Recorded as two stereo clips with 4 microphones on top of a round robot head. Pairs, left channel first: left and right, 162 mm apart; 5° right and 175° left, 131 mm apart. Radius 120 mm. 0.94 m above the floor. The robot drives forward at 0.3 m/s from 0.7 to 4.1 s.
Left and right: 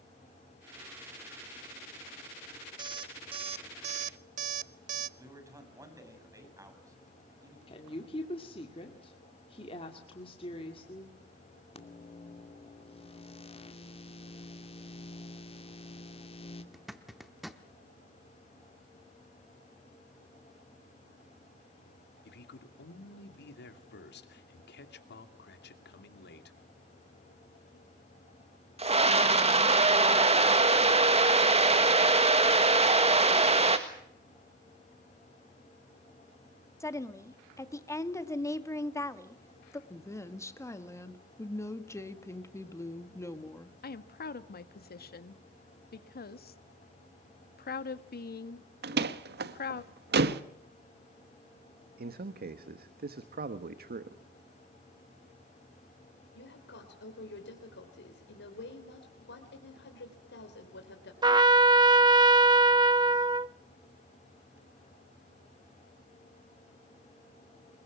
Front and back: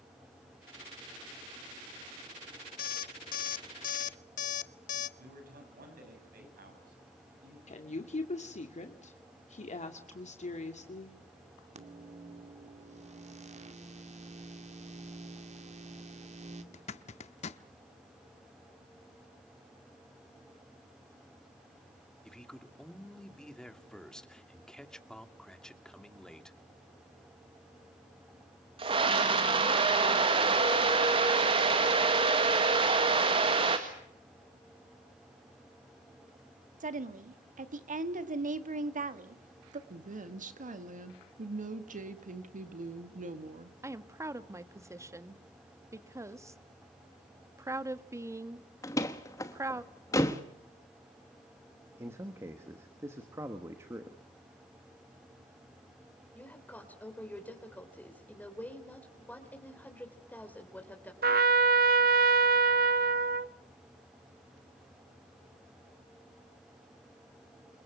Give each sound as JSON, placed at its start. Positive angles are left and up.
{"t": 2.8, "sound": "an alarm clock", "azimuth_deg": -20, "distance_m": 0.8}
{"t": 5.2, "sound": "a man speaking", "azimuth_deg": -160, "distance_m": 6.5}
{"t": 7.7, "sound": "a woman speaking", "azimuth_deg": 30, "distance_m": 2.0}
{"t": 11.8, "sound": "a microwave", "azimuth_deg": 145, "distance_m": 2.5}
{"t": 16.7, "sound": "a zipper", "azimuth_deg": 0, "distance_m": 0.6}
{"t": 22.2, "sound": "a man speaking", "azimuth_deg": 80, "distance_m": 2.5}
{"t": 28.8, "sound": "a scream", "azimuth_deg": -135, "distance_m": 1.7}
{"t": 36.8, "sound": "a woman speaking", "azimuth_deg": 160, "distance_m": 2.0}
{"t": 39.9, "sound": "a woman speaking", "azimuth_deg": 160, "distance_m": 1.8}
{"t": 43.8, "sound": "a woman speaking", "azimuth_deg": 110, "distance_m": 1.7}
{"t": 48.8, "sound": "a door slam", "azimuth_deg": -75, "distance_m": 1.2}
{"t": 52.0, "sound": "a man speaking", "azimuth_deg": -110, "distance_m": 1.3}
{"t": 56.4, "sound": "a woman speaking", "azimuth_deg": 75, "distance_m": 3.5}
{"t": 61.2, "sound": "a trumpet", "azimuth_deg": -155, "distance_m": 0.6}